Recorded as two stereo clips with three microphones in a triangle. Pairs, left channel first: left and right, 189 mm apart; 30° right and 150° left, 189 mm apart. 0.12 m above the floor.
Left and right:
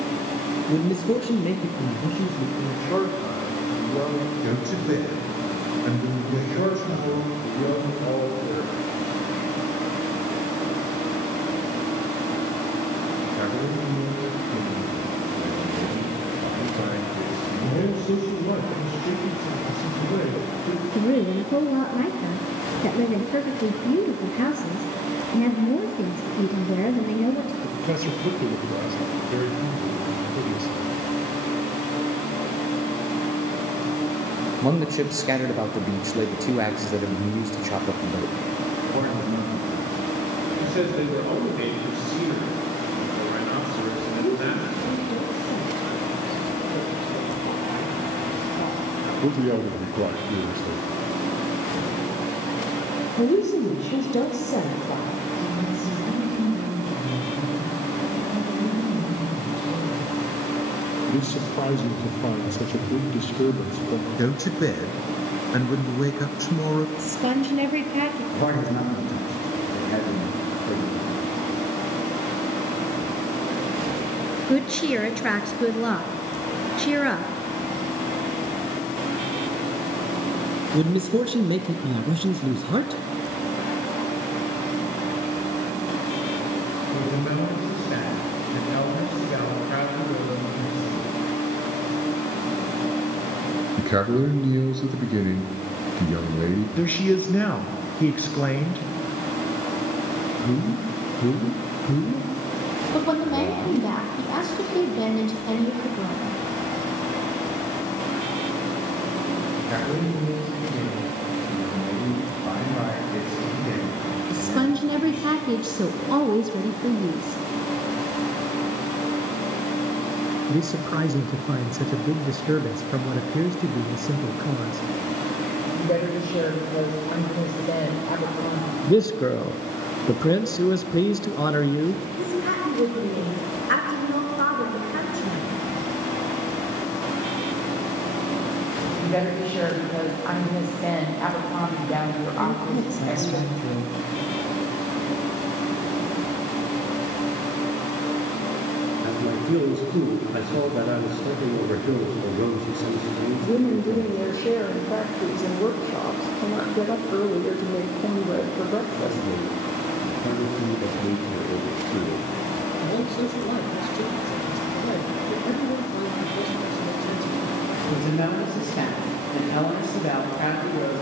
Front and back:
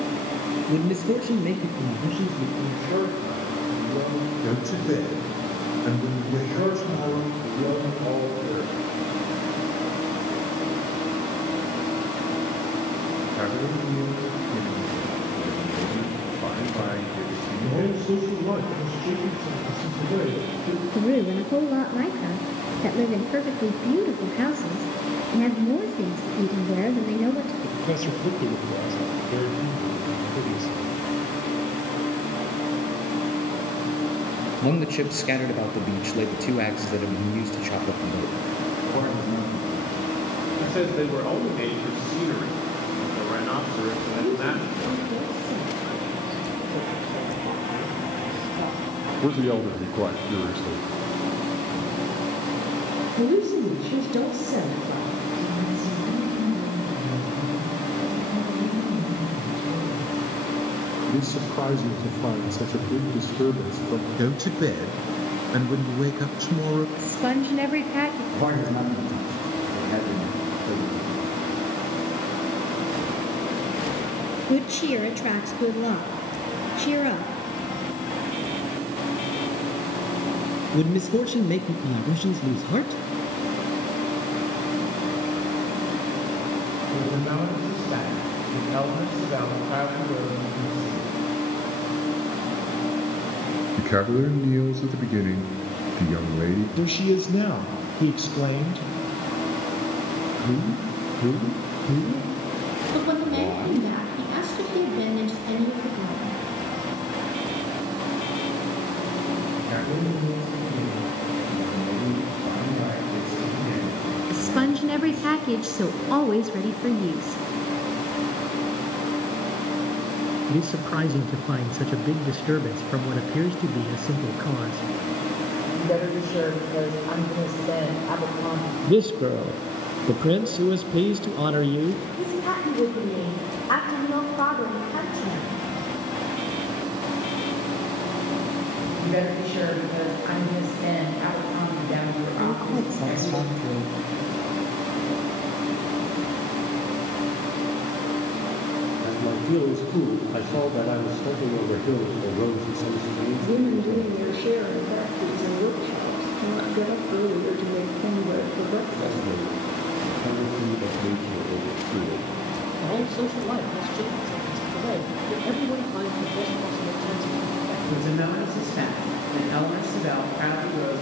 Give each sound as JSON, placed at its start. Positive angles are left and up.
{"t": 0.7, "sound": "a man speaking", "azimuth_deg": 160, "distance_m": 2.0}
{"t": 2.6, "sound": "a man speaking", "azimuth_deg": 165, "distance_m": 6.0}
{"t": 4.4, "sound": "a man speaking", "azimuth_deg": -105, "distance_m": 5.5}
{"t": 6.2, "sound": "a man speaking", "azimuth_deg": 120, "distance_m": 7.0}
{"t": 13.2, "sound": "a man speaking", "azimuth_deg": -110, "distance_m": 7.5}
{"t": 17.6, "sound": "a man speaking", "azimuth_deg": 105, "distance_m": 6.0}
{"t": 20.9, "sound": "a woman speaking", "azimuth_deg": 55, "distance_m": 2.0}
{"t": 27.6, "sound": "a man speaking", "azimuth_deg": -70, "distance_m": 3.5}
{"t": 34.6, "sound": "a man speaking", "azimuth_deg": -20, "distance_m": 2.5}
{"t": 38.9, "sound": "a man speaking", "azimuth_deg": -70, "distance_m": 8.5}
{"t": 40.6, "sound": "a man speaking", "azimuth_deg": -115, "distance_m": 7.5}
{"t": 44.1, "sound": "a woman speaking", "azimuth_deg": 115, "distance_m": 3.5}
{"t": 49.2, "sound": "a man speaking", "azimuth_deg": -125, "distance_m": 3.0}
{"t": 53.2, "sound": "a woman speaking", "azimuth_deg": 140, "distance_m": 5.5}
{"t": 55.4, "sound": "a woman speaking", "azimuth_deg": -165, "distance_m": 10.0}
{"t": 61.1, "sound": "a man speaking", "azimuth_deg": 40, "distance_m": 4.5}
{"t": 64.2, "sound": "a man speaking", "azimuth_deg": 130, "distance_m": 1.4}
{"t": 67.0, "sound": "a woman speaking", "azimuth_deg": -130, "distance_m": 2.0}
{"t": 68.3, "sound": "a man speaking", "azimuth_deg": 115, "distance_m": 6.5}
{"t": 74.5, "sound": "a woman speaking", "azimuth_deg": 5, "distance_m": 1.9}
{"t": 80.7, "sound": "a man speaking", "azimuth_deg": -45, "distance_m": 1.4}
{"t": 86.9, "sound": "a woman speaking", "azimuth_deg": 90, "distance_m": 10.0}
{"t": 93.8, "sound": "a man speaking", "azimuth_deg": -145, "distance_m": 2.0}
{"t": 96.8, "sound": "a man speaking", "azimuth_deg": 15, "distance_m": 1.9}
{"t": 100.4, "sound": "a man speaking", "azimuth_deg": 40, "distance_m": 2.5}
{"t": 102.9, "sound": "a woman speaking", "azimuth_deg": 160, "distance_m": 4.5}
{"t": 109.6, "sound": "a man speaking", "azimuth_deg": -175, "distance_m": 9.0}
{"t": 114.3, "sound": "a woman speaking", "azimuth_deg": -125, "distance_m": 1.2}
{"t": 120.5, "sound": "a man speaking", "azimuth_deg": -135, "distance_m": 1.2}
{"t": 125.8, "sound": "a woman speaking", "azimuth_deg": 45, "distance_m": 5.0}
{"t": 128.9, "sound": "a man speaking", "azimuth_deg": 135, "distance_m": 1.2}
{"t": 132.2, "sound": "a woman speaking", "azimuth_deg": -95, "distance_m": 7.5}
{"t": 139.0, "sound": "a woman speaking", "azimuth_deg": 170, "distance_m": 9.5}
{"t": 142.4, "sound": "a woman speaking", "azimuth_deg": 70, "distance_m": 5.0}
{"t": 149.0, "sound": "a man speaking", "azimuth_deg": -80, "distance_m": 5.5}
{"t": 153.4, "sound": "a woman speaking", "azimuth_deg": 165, "distance_m": 4.0}
{"t": 158.9, "sound": "a man speaking", "azimuth_deg": 125, "distance_m": 4.0}
{"t": 162.8, "sound": "a man speaking", "azimuth_deg": 65, "distance_m": 5.0}
{"t": 167.9, "sound": "a woman speaking", "azimuth_deg": 135, "distance_m": 9.0}